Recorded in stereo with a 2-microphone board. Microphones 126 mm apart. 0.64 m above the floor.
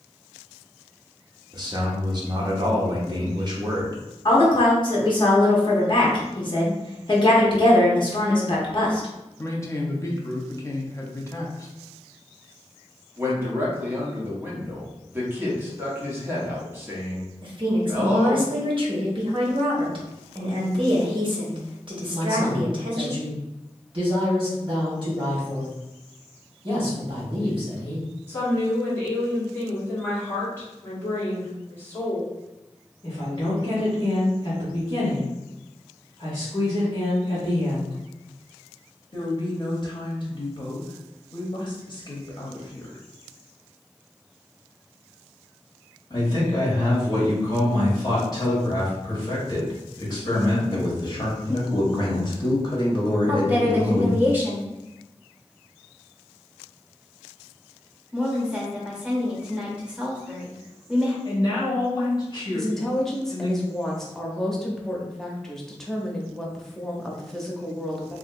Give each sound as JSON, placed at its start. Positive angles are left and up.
{"t": 1.5, "sound": "a man speaking", "side_deg": -35, "distance_m": 0.8}
{"t": 4.2, "sound": "a woman speaking", "side_deg": 40, "distance_m": 0.9}
{"t": 9.4, "sound": "a man speaking", "side_deg": 25, "distance_m": 0.5}
{"t": 13.2, "sound": "a man speaking", "side_deg": -15, "distance_m": 1.0}
{"t": 17.4, "sound": "a woman speaking", "side_deg": -45, "distance_m": 0.9}
{"t": 22.1, "sound": "a man speaking", "side_deg": -40, "distance_m": 1.6}
{"t": 28.3, "sound": "a woman speaking", "side_deg": 20, "distance_m": 1.6}
{"t": 33.0, "sound": "a woman speaking", "side_deg": 35, "distance_m": 1.3}
{"t": 39.1, "sound": "a woman speaking", "side_deg": 40, "distance_m": 0.7}
{"t": 46.1, "sound": "a man speaking", "side_deg": 35, "distance_m": 1.4}
{"t": 50.7, "sound": "a man speaking", "side_deg": 40, "distance_m": 0.9}
{"t": 53.3, "sound": "a woman speaking", "side_deg": -15, "distance_m": 0.9}
{"t": 58.1, "sound": "a woman speaking", "side_deg": -10, "distance_m": 0.9}
{"t": 61.2, "sound": "a woman speaking", "side_deg": 35, "distance_m": 1.3}
{"t": 62.5, "sound": "a woman speaking", "side_deg": 5, "distance_m": 0.7}